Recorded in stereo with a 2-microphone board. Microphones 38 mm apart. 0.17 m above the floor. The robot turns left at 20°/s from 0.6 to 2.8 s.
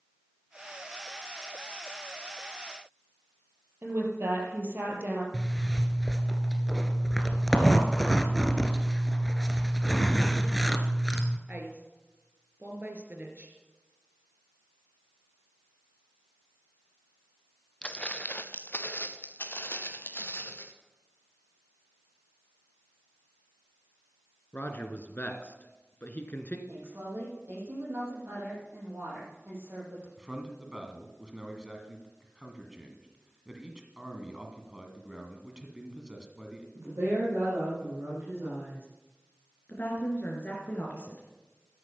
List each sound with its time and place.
3.8 s a woman speaking: 60° right (ahead or behind), 4 m
5.3 s a zipper: 15° left (ahead or behind), 1.3 m
11.5 s a woman speaking: 45° right (ahead or behind), 3 m
17.8 s footsteps: 25° left (ahead or behind), 1.1 m; by 20.6 s 70° left (ahead or behind), 3.5 m
24.5 s a man speaking: 40° left (ahead or behind), 1.8 m
26.7 s a woman speaking: 70° right (ahead or behind), 8 m
30.2 s a man speaking: 20° right (ahead or behind), 1.8 m
36.8 s a woman speaking: 65° right (ahead or behind), 7 m
39.7 s a woman speaking: 35° left (ahead or behind), 3 m